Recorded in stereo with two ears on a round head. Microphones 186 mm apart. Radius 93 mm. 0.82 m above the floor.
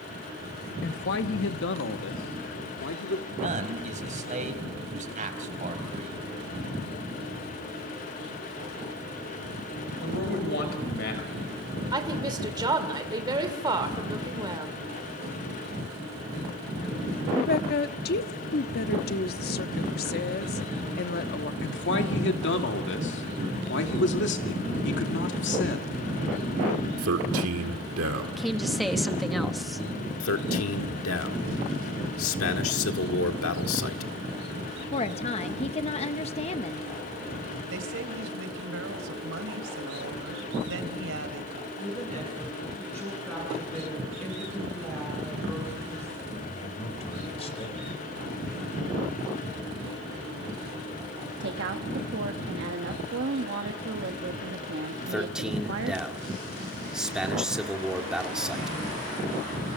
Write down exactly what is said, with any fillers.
And why he had done all this? Why he would run is he stayed his axe hard. And where would Wanton Manor? I think Mister John Knightley very far from looking well. Rebecca, do you think we'd better do as the circular says and let Orc? And why he had done all this? Why he was listening? He could not have said. Thirteen down. Came to say something else. Thirteen down. Spanish Civil War battle site. For a time, he could not understand them. They say he's making barrels of money, so then he added, even if you got to be everything we have and growth Take out the pork and add enough boiling water to the liquid in the pan. Thirteen down. Spanish Civil War battle site.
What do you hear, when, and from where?
0.8 s a man speaking: 50° left (ahead or behind), 0.7 m; by 3.2 s 70° left (ahead or behind), 1.7 m
3.3 s a man speaking: 40° right (ahead or behind), 4 m
10.0 s a man speaking: 55° left (ahead or behind), 5.5 m
11.9 s a woman speaking: 20° right (ahead or behind), 2 m
17.4 s a woman speaking: 50° left (ahead or behind), 1.1 m
21.6 s a man speaking: 65° left (ahead or behind), 2.5 m
27.0 s a man speaking: 80° right, 2.0 m
28.4 s a woman speaking: centre (ahead or behind), 1.2 m
30.2 s a man speaking: 75° left (ahead or behind), 1.8 m
34.9 s a woman speaking: 30° left (ahead or behind), 0.8 m
37.7 s a woman speaking: 75° right (ahead or behind), 3.5 m
41.8 s a woman speaking: 5° left (ahead or behind), 9.5 m
46.3 s a man speaking: 30° left (ahead or behind), 4.5 m
51.4 s a woman speaking: 60° right (ahead or behind), 1.2 m
55.1 s a man speaking: 5° right (ahead or behind), 2.5 m